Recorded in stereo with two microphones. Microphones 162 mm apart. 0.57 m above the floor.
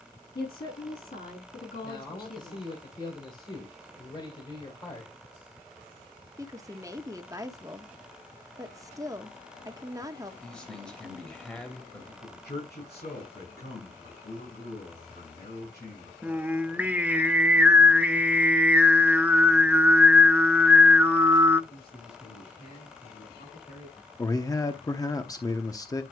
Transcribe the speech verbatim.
You'd certainly side for the Now, gods I where want she to see you lived. in the field in a suit and ready to do your part. Secrecy may be advisable, but still, I cannot help. These things can be had, but The church itself had come to the Bora Bora under narrow chains. Or he had perhaps made a mistake.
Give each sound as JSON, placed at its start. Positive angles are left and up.
{"t": 0.3, "sound": "a woman speaking", "side_deg": 75, "distance_m": 4.5}
{"t": 1.8, "sound": "a man speaking", "side_deg": 30, "distance_m": 2.0}
{"t": 6.4, "sound": "a woman speaking", "side_deg": -20, "distance_m": 0.9}
{"t": 10.4, "sound": "a man speaking", "side_deg": 5, "distance_m": 2.5}
{"t": 12.2, "sound": "a man speaking", "side_deg": 80, "distance_m": 6.0}
{"t": 16.2, "sound": "singing", "side_deg": -10, "distance_m": 0.7}
{"t": 21.7, "sound": "a man speaking", "side_deg": 80, "distance_m": 6.5}
{"t": 24.2, "sound": "a man speaking", "side_deg": 20, "distance_m": 0.7}